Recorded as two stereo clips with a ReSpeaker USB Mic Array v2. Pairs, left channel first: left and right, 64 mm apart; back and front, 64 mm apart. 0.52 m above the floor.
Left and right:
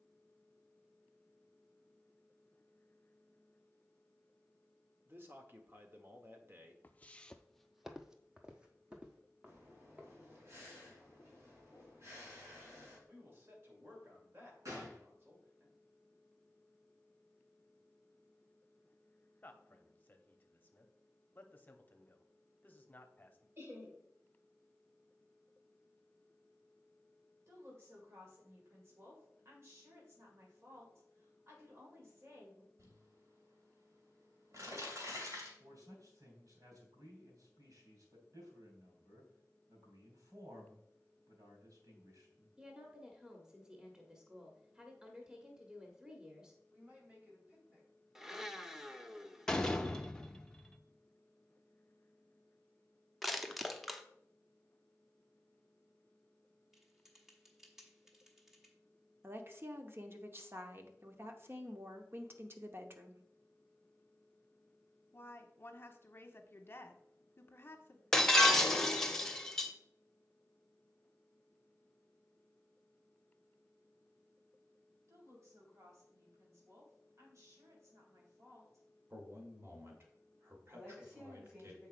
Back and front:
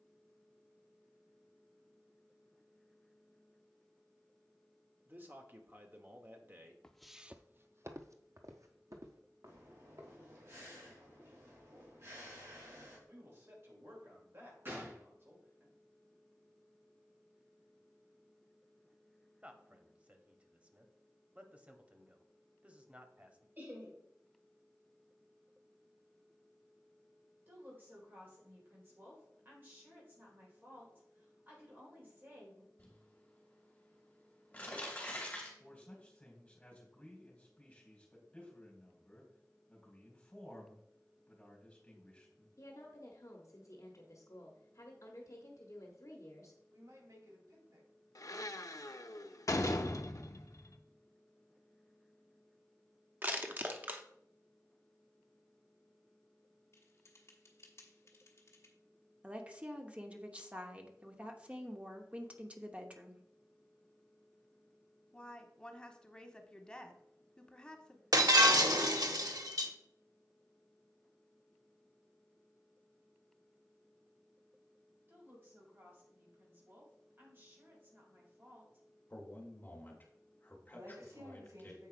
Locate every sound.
5.0 s a man speaking: 45° right, 1.2 m
6.8 s footsteps: 115° left, 0.5 m; by 10.2 s 20° right, 2 m
9.5 s breathing: 45° right, 3 m
13.1 s a man speaking: 40° right, 2.5 m
14.7 s a gunshot: 55° right, 4 m
19.4 s a man speaking: 50° left, 1.0 m
23.6 s laughter: 50° right, 2.5 m
27.5 s a woman speaking: 55° right, 2.5 m
32.8 s crumpling: 110° right, 2.5 m
35.6 s a man speaking: 105° right, 3 m
42.6 s a woman speaking: 165° right, 1.3 m
46.7 s a woman speaking: 25° right, 3 m
48.1 s a blender: 170° right, 0.6 m
49.5 s a door slam: 165° left, 0.7 m
53.2 s crushing: straight ahead, 0.7 m
56.7 s typing on a keyboard: 170° right, 1.2 m
59.2 s a woman speaking: 60° right, 0.9 m
65.1 s a woman speaking: 110° left, 1.0 m
68.1 s breaking glass: 10° left, 0.9 m
75.1 s a woman speaking: 55° right, 3 m
79.1 s a man speaking: 130° right, 2 m
80.7 s a woman speaking: 15° right, 3 m